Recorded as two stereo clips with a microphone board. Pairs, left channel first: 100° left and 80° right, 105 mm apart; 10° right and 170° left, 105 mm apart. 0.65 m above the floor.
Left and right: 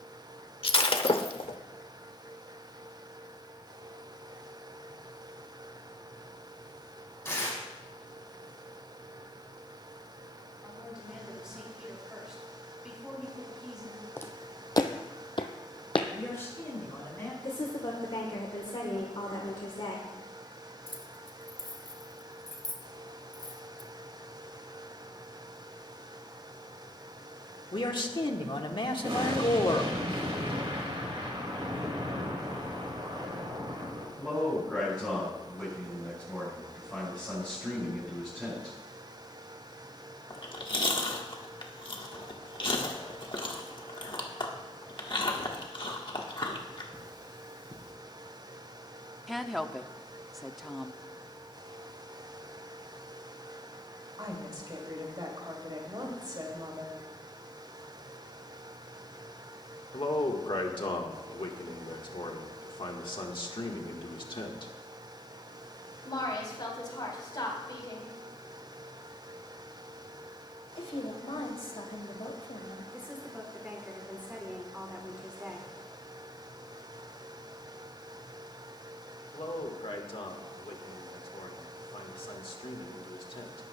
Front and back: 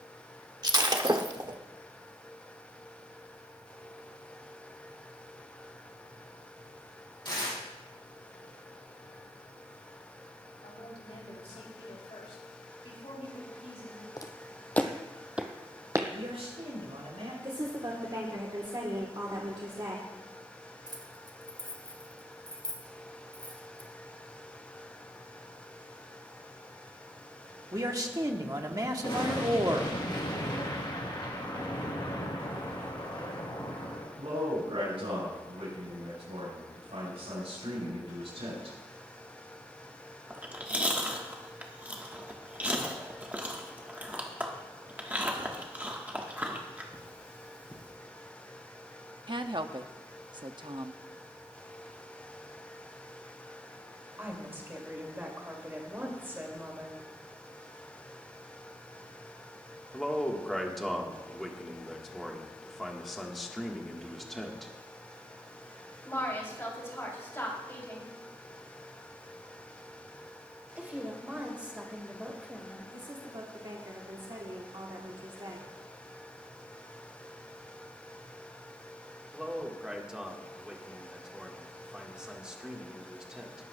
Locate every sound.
0.6 s breaking glass: 125° left, 1.0 m
7.2 s tearing paper: 35° left, 4 m
10.6 s a woman speaking: 5° left, 4 m
14.2 s footsteps: 35° left, 1.2 m; by 16.0 s 120° left, 1.2 m
16.1 s a man speaking: 165° left, 6 m
17.4 s a woman speaking: 130° left, 1.6 m
20.9 s keys jangling: 125° left, 1.5 m
27.7 s a man speaking: 125° left, 1.3 m
29.0 s an explosion: 50° right, 2.5 m
34.2 s a man speaking: 170° right, 7.5 m
40.3 s chewing: 100° left, 1.5 m
46.9 s cutlery clinking: 115° right, 4.5 m
49.3 s a woman speaking: 170° right, 0.7 m
54.2 s a woman speaking: 120° right, 3 m
59.9 s a man speaking: 75° left, 1.7 m
66.0 s a woman speaking: 55° left, 3.5 m
70.8 s a woman speaking: 95° left, 2.5 m
72.9 s a woman speaking: 150° right, 1.6 m
79.3 s a man speaking: 90° left, 1.8 m